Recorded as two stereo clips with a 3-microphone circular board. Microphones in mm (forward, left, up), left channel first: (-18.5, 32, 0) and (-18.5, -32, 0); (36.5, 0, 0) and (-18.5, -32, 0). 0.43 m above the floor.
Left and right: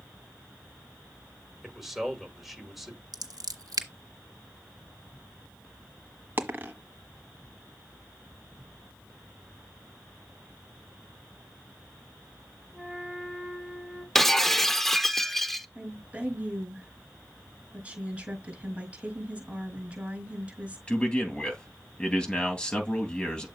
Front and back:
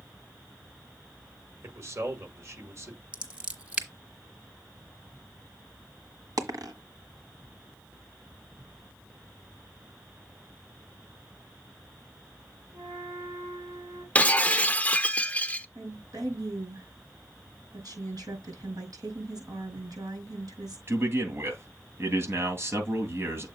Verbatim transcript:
It was seldom that she would sit. I beg you. But she interrupted him by taking his arm and drawing him to his... To begin with, it is now several years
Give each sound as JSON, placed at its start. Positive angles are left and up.
{"t": 1.6, "sound": "a man speaking", "azimuth_deg": -175, "distance_m": 2.0}
{"t": 3.1, "sound": "scissors", "azimuth_deg": -80, "distance_m": 1.5}
{"t": 6.4, "sound": "a dropped coin", "azimuth_deg": -150, "distance_m": 1.4}
{"t": 12.7, "sound": "a flute", "azimuth_deg": -170, "distance_m": 6.0}
{"t": 14.2, "sound": "breaking glass", "azimuth_deg": 10, "distance_m": 0.5}
{"t": 15.8, "sound": "a woman speaking", "azimuth_deg": -165, "distance_m": 5.0}
{"t": 20.9, "sound": "a man speaking", "azimuth_deg": 165, "distance_m": 2.5}